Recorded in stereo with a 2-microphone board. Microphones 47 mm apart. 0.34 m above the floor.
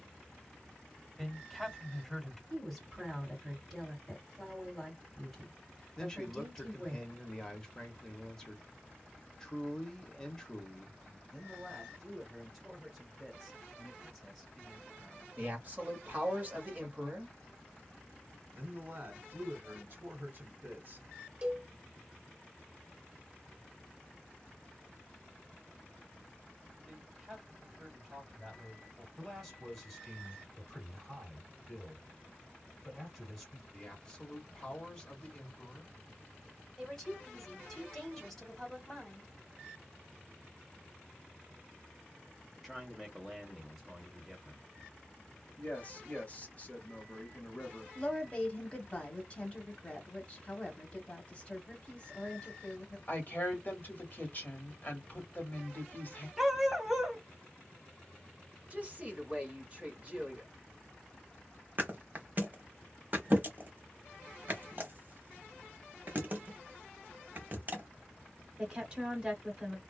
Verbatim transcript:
Then Catherine had heard him. He was proud of her delicate, flower-like beauty. Then she looked her companion in the eyes frankly and answered, "Truly and truly." Then the lad flew at her and tore her to bits, and the princess began to cry. The absolute powers of the emperor. Then the lad flew at her and tore her to bits. And Catherine had heard him talking that way before. The last was esteemed a pretty high bill. But after this, we... The absolute powers of the emperor. They were too easy, too dangerous to the public mind. Trying to make a landing was going to be different. Yes, yes, said Milbury in a river. Laura bade him goodbye with tender regret, which, however, did not disturb her peace or interfere with her. I carried them to the kitchen and put them in Dicky's hand. Just see the way you treat Julia. They kept her on deck with them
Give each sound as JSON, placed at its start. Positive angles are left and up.
{"t": 1.2, "sound": "a man speaking", "side_deg": 5, "distance_m": 2.0}
{"t": 2.5, "sound": "a woman speaking", "side_deg": 0, "distance_m": 2.0}
{"t": 6.0, "sound": "a man speaking", "side_deg": 15, "distance_m": 0.9}
{"t": 11.3, "sound": "a man speaking", "side_deg": 0, "distance_m": 1.2}
{"t": 15.4, "sound": "a man speaking", "side_deg": -35, "distance_m": 1.5}
{"t": 18.5, "sound": "a man speaking", "side_deg": -40, "distance_m": 1.7}
{"t": 21.4, "sound": "a cowbell", "side_deg": -25, "distance_m": 0.7}
{"t": 26.9, "sound": "a man speaking", "side_deg": 0, "distance_m": 2.0}
{"t": 29.2, "sound": "a man speaking", "side_deg": 10, "distance_m": 2.0}
{"t": 33.7, "sound": "a man speaking", "side_deg": 15, "distance_m": 1.6}
{"t": 36.8, "sound": "a woman speaking", "side_deg": 5, "distance_m": 1.9}
{"t": 42.6, "sound": "a man speaking", "side_deg": 0, "distance_m": 1.0}
{"t": 45.6, "sound": "a man speaking", "side_deg": 35, "distance_m": 1.4}
{"t": 48.0, "sound": "a woman speaking", "side_deg": 20, "distance_m": 1.0}
{"t": 53.1, "sound": "a woman speaking", "side_deg": 40, "distance_m": 1.3}
{"t": 56.4, "sound": "a dog barking", "side_deg": -5, "distance_m": 0.8}
{"t": 58.7, "sound": "a woman speaking", "side_deg": -30, "distance_m": 1.7}
{"t": 61.8, "sound": "a thud", "side_deg": -40, "distance_m": 0.9}
{"t": 68.6, "sound": "a woman speaking", "side_deg": -25, "distance_m": 1.2}